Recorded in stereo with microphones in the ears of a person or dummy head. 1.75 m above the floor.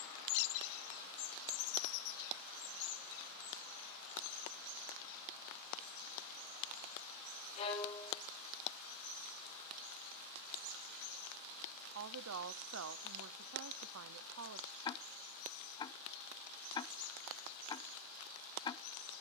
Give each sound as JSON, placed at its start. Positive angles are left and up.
{"t": 7.5, "sound": "a violin", "side_deg": 35, "distance_m": 4.0}
{"t": 11.9, "sound": "a woman speaking", "side_deg": -75, "distance_m": 0.8}
{"t": 14.8, "sound": "ticking", "side_deg": 20, "distance_m": 0.7}